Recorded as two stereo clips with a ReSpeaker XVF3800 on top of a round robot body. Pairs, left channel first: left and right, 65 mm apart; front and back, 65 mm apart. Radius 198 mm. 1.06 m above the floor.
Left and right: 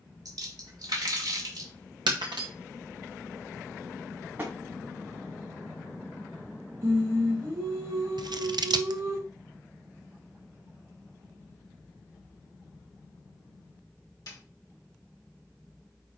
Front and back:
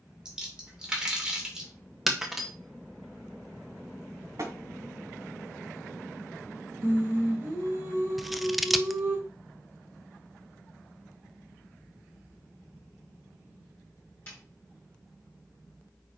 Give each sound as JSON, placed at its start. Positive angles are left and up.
{"t": 0.2, "sound": "a splash", "azimuth_deg": -105, "distance_m": 2.0}
{"t": 2.1, "sound": "breaking glass", "azimuth_deg": -95, "distance_m": 0.8}
{"t": 4.4, "sound": "tapping", "azimuth_deg": -145, "distance_m": 3.0}
{"t": 6.8, "sound": "singing", "azimuth_deg": -120, "distance_m": 2.0}
{"t": 8.2, "sound": "scissors", "azimuth_deg": -90, "distance_m": 0.5}
{"t": 14.3, "sound": "a snare drum", "azimuth_deg": 60, "distance_m": 2.0}